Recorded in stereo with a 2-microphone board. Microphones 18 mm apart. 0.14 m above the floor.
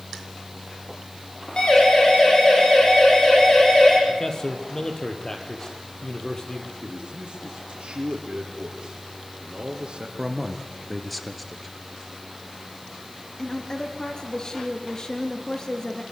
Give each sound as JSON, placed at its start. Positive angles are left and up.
{"t": 1.6, "sound": "a siren", "side_deg": 45, "distance_m": 7.5}
{"t": 4.1, "sound": "a man speaking", "side_deg": 35, "distance_m": 3.5}
{"t": 6.8, "sound": "a man speaking", "side_deg": -60, "distance_m": 3.5}
{"t": 10.2, "sound": "a man speaking", "side_deg": 0, "distance_m": 2.5}
{"t": 13.4, "sound": "a woman speaking", "side_deg": 35, "distance_m": 3.0}